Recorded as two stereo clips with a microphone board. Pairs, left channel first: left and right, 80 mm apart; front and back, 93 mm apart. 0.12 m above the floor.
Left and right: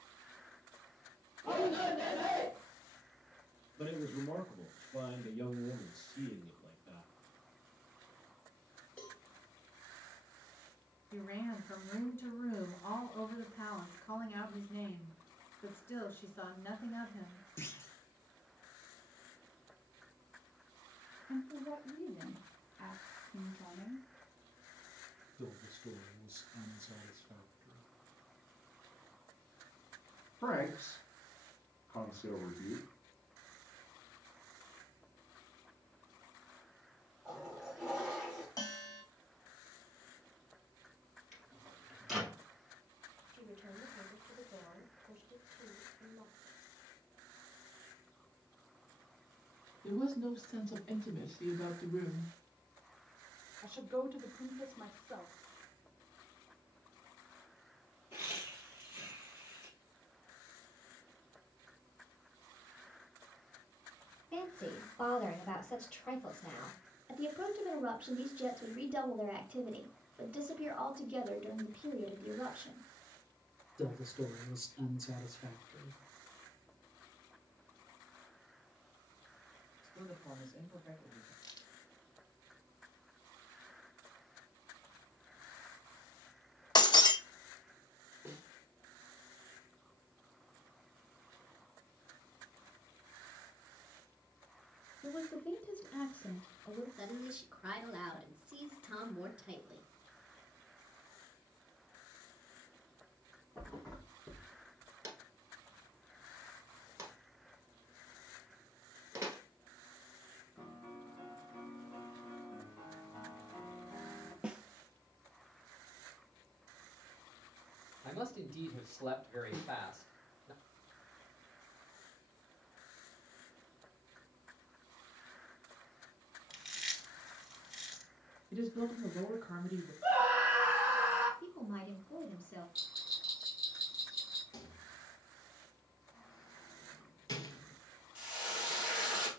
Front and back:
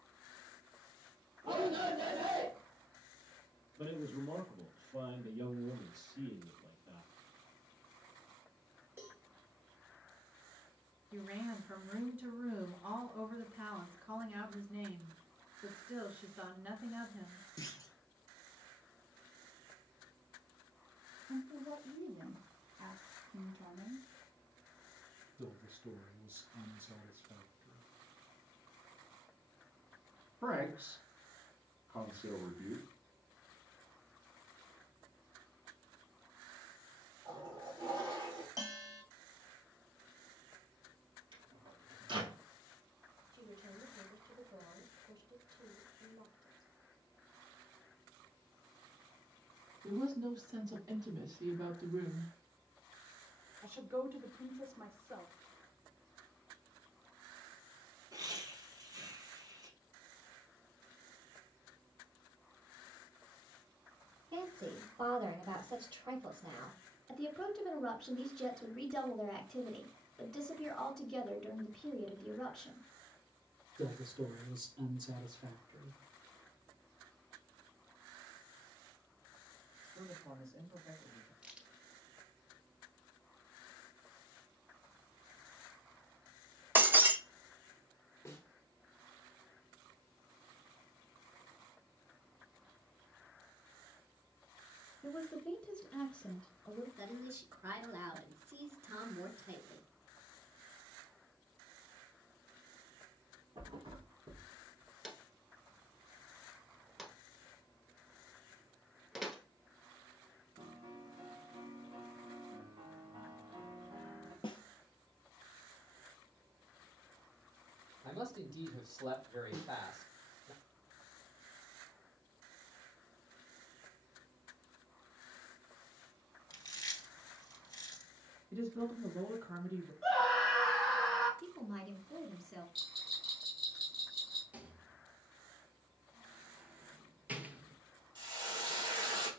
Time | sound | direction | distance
1.4 | a shout | 175° right | 3 m
3.8 | a man speaking | 170° left | 1.9 m
9.0 | a cowbell | 150° left | 1.9 m
11.1 | a woman speaking | 120° left | 1.4 m
17.6 | a clunk | 35° left | 0.6 m
21.3 | a woman speaking | 165° left | 3 m
25.4 | a man speaking | 130° right | 1.6 m
30.4 | a man speaking | 130° left | 1.3 m
37.2 | a toilet flushing | 170° right | 2.5 m
38.6 | a bell | 130° left | 1.3 m
41.3 | a microwave | 175° right | 2.5 m
43.3 | a woman speaking | 165° right | 3 m
49.8 | a woman speaking | 170° left | 1.9 m
53.6 | a woman speaking | 140° right | 1.4 m
58.1 | laughter | 145° right | 2 m
64.3 | a woman speaking | 170° left | 2.5 m
67.1 | a woman speaking | 80° right | 1.3 m
73.8 | a man speaking | 175° right | 2.5 m
79.8 | a man speaking | 175° left | 2.0 m
81.4 | a crack | 105° left | 1.2 m
86.8 | breaking glass | 110° left | 0.6 m
88.2 | a snare drum | 45° right | 1.0 m
95.0 | a woman speaking | 55° left | 1.2 m
97.0 | a woman speaking | 150° right | 1.3 m
103.5 | a thud | 175° left | 3 m
105.0 | a drawer | 95° right | 1.1 m
110.6 | a piano | 170° left | 3 m
114.4 | a snare drum | 15° right | 0.5 m
118.0 | a man speaking | 160° right | 2.5 m
119.5 | a snare drum | 150° right | 1.4 m
126.5 | chewing | 10° right | 0.9 m
128.5 | a woman speaking | 155° right | 1.3 m
130.0 | a scream | 80° right | 1.5 m
131.4 | a woman speaking | 90° left | 1.6 m
132.8 | a bell | 165° right | 2.5 m
134.5 | a rattle | 110° left | 0.6 m
138.2 | frying | 160° right | 2 m